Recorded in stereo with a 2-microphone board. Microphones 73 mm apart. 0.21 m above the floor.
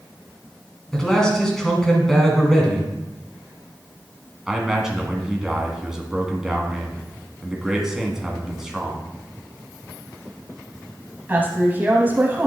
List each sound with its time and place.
0.9 s a man speaking: 5° left (ahead or behind), 2 m
4.5 s a man speaking: 5° right (ahead or behind), 1.5 m
11.3 s a woman speaking: 25° right (ahead or behind), 1.6 m